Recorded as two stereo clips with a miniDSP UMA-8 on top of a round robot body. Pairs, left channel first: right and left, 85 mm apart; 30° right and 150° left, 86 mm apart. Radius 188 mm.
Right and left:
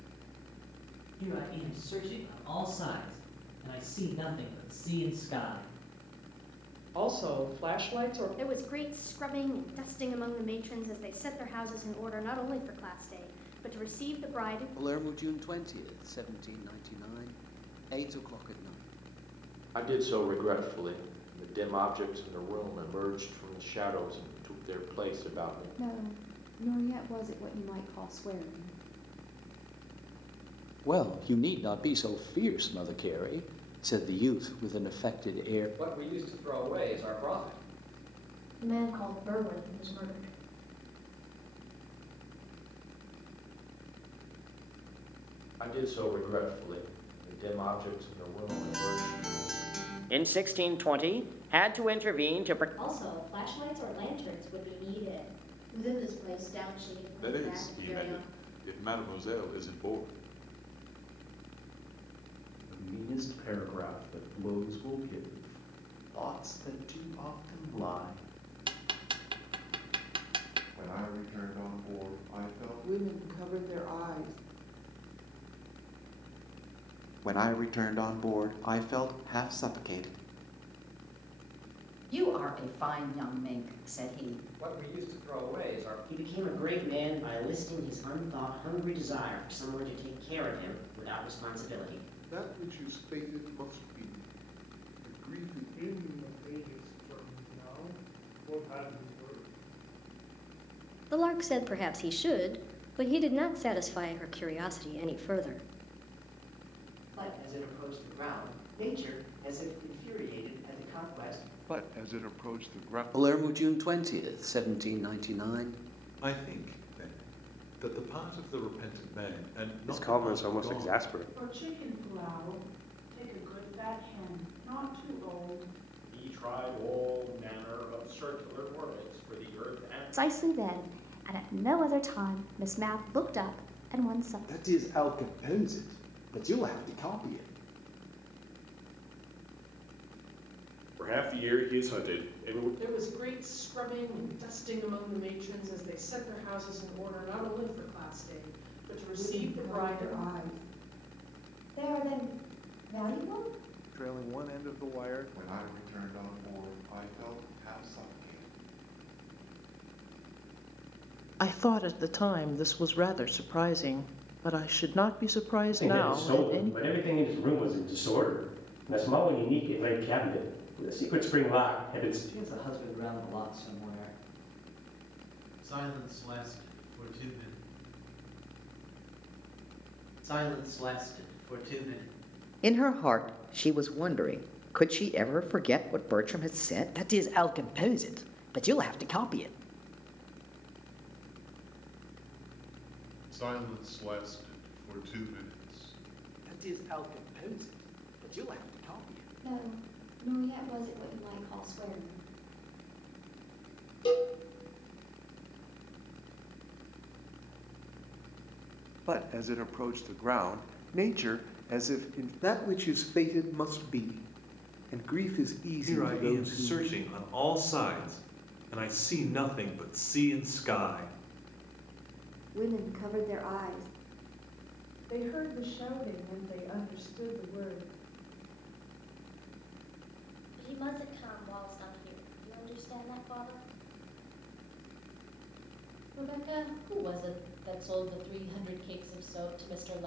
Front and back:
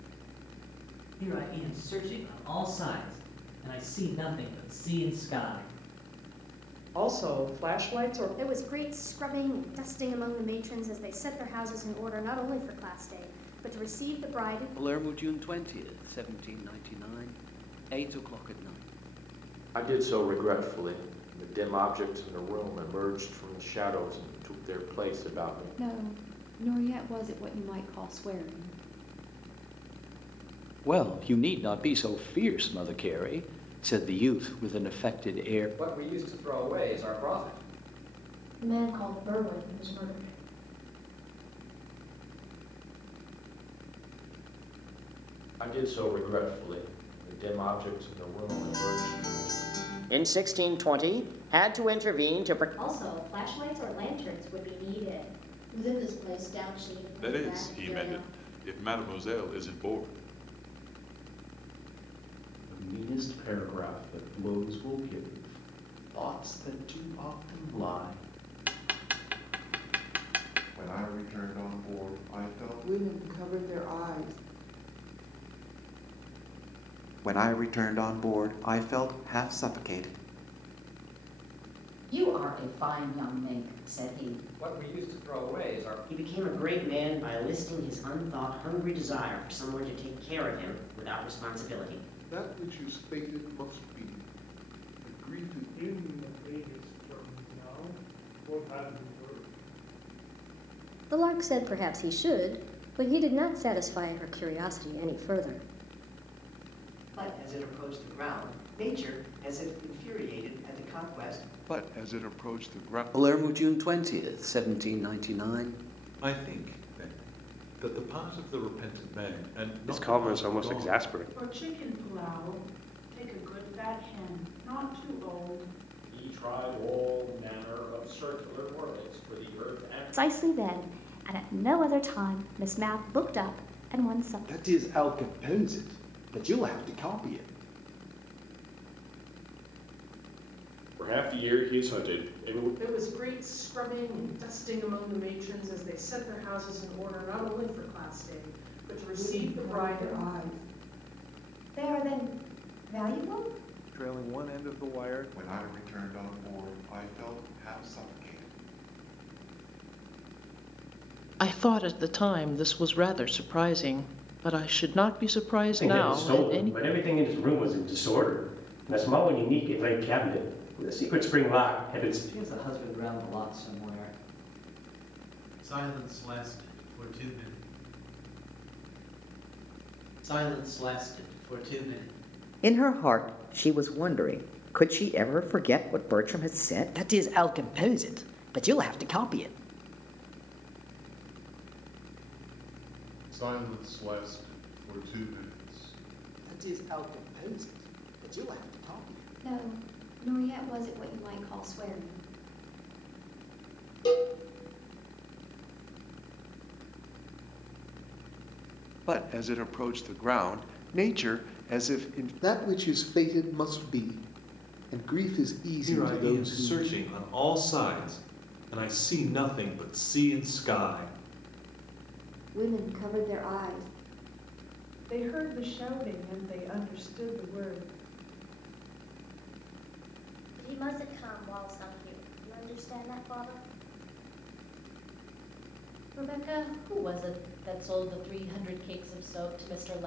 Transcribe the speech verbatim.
Here I am searching on all sides, and I see nothing but sea and sky. Also, flashlights or... There was great scrubbing, dusting among the matrons as they set their houses in order not only for Class Day, but to receive the bride... Palermo, June twentieth, seventeen ninety-nine, eight o'clock at night. I did so regretfully. The dim objects in the room emerged from the shadows and took their place about me. No, nor yet was it what you might call swearing. Well, you need not be so fierce, Mother Carey, said the youth with an affected air. What we used to throw away is our profit. The man called Berwick was murdered. I did so regretfully. The dim objects in the room emerged. In sixteen twenty, had to intervene to... Also, flashlights or lanterns would be needed. Within this place, down shade... That is, he amended, if Mademoiselle is aboard. The meanest paragraph that blows will give, thoughts that too often lie. When I returned on board, I felt... Women covered their eyes. When I returned on board, I felt half suffocated. You are a fine young mink, said he. What we used to throw away is our... He became a great man by enlisting his unthought, hungry desire for someone to take care of him without responsibility. That which is fated must be. The grief in the ages terms now, both had been word. The lark said perhaps he should, but he did not satisfy her curiosity any further. But as it approached the ground, nature, as if infuriated at the conquest... But as it approached the ground... Palermo, June twentieth, seventeen ninety-nine. I think, then, that the part of the repentant man, and not... His comments almost God, exasperating. For chicken plow, take a good fat hen, not too old. He tried all manner of circular orbits for the Earth and... Precisely then, and at no other time, Miss Mapp looked up and won something. That is, I'll compose it. But you'll have to copy it. For half the year he has hunted, and there was great scrubbing and dusting among the matrons as they set their houses in order not only for Class Day, but to receive the bride their eyes. They are then valuable? Trailing one end of the wire. When I returned on board, I felt half suffocated. I thought at the time this was rather surprising. But I should not be surprised now. Stolen, any... But everything in his room was in disorder. And a small and unique inlaid cabinet with a secret spring lock had its... She has a husband around the lot somewhere. Silence lasted for two minutes. Silence lasted for two minutes. In her heart, she was wondering, could she ever forget what Bertram had said? That is, I'll compose it, but you'll have to copy it. Silence lasted for two minutes. That is, I'll compose it, but you'll have to copy it. No, nor yet was it what you might call swearing. But as it approached the ground, nature, as if in... That which is fated must be, and grief is easy Here to I those am who... searching on all sides, and I see nothing but sea and sky. Women covered their eyes. They heard the shouting and they understood the word. But he mustn't come whilst I'm here. You understand that, Father? Rebecca, who was it that sold the three hundred cakes of soap to Mister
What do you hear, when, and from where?
1.2 s a man speaking: 90° right, 5.5 m; by 5.7 s 50° right, 3 m
7.0 s a woman speaking: 100° left, 2.5 m
8.4 s a woman speaking: 160° right, 2 m
14.8 s a man speaking: 90° right, 1.1 m
19.8 s a man speaking: 110° left, 2.5 m
25.8 s a woman speaking: 130° right, 1.2 m
30.9 s a man speaking: 105° right, 1.1 m
35.8 s a man speaking: 105° left, 3 m
38.6 s a woman speaking: 160° left, 4.5 m
45.6 s a man speaking: 55° right, 3.5 m
48.5 s a guitar: 5° left, 1.7 m
50.1 s a man speaking: 150° left, 0.9 m
52.8 s a woman speaking: 75° right, 5 m
55.7 s a woman speaking: 15° right, 6 m
57.2 s a man speaking: 120° right, 1.9 m
62.7 s a woman speaking: 40° right, 3.5 m
68.7 s ticking: 80° left, 0.8 m
70.8 s a man speaking: 50° left, 3.5 m
72.8 s a woman speaking: 115° left, 3 m
77.2 s a man speaking: 70° right, 1.3 m
82.1 s a woman speaking: straight behind, 4 m
84.6 s a man speaking: 35° left, 4 m
86.1 s a man speaking: 70° left, 6.5 m
92.3 s a man speaking: 30° left, 2 m
95.8 s a woman speaking: 40° right, 2.5 m
101.1 s a woman speaking: straight behind, 1.4 m
107.2 s a man speaking: 65° left, 7 m
111.7 s a man speaking: 40° left, 1.1 m
113.1 s a man speaking: 115° left, 1.2 m
116.2 s a man speaking: 150° right, 2.5 m
119.9 s a man speaking: 130° right, 1.3 m
121.3 s a woman speaking: 70° left, 7 m
126.1 s a man speaking: 155° left, 5 m
130.1 s a woman speaking: 110° left, 1.5 m
134.5 s a man speaking: 135° right, 1.3 m
141.0 s a man speaking: 145° left, 1.7 m
142.8 s a woman speaking: 95° left, 6.5 m
149.1 s a woman speaking: 140° left, 3.5 m
151.8 s a woman speaking: 100° right, 4 m
153.9 s a man speaking: 65° right, 1.2 m
155.3 s a man speaking: 60° left, 4 m
161.4 s a woman speaking: 100° right, 0.9 m
165.7 s a man speaking: 80° right, 4.5 m
172.3 s a man speaking: 60° right, 4.5 m
175.6 s a man speaking: 70° left, 7 m
180.2 s a man speaking: 25° right, 5 m
182.6 s a man speaking: 30° right, 0.8 m
186.9 s a man speaking: 150° right, 0.9 m
193.3 s a man speaking: 175° left, 4 m
196.4 s a man speaking: 160° left, 2 m
199.4 s a woman speaking: 65° left, 3.5 m
204.1 s a cowbell: 65° right, 2.5 m
209.1 s a man speaking: 55° left, 1.2 m
212.4 s a man speaking: 30° right, 1.3 m
215.9 s a man speaking: 30° right, 2.5 m
222.5 s a woman speaking: 135° left, 2 m
225.1 s a woman speaking: 125° right, 3.5 m
230.6 s a woman speaking: 85° right, 3 m
236.2 s a woman speaking: 75° left, 2.5 m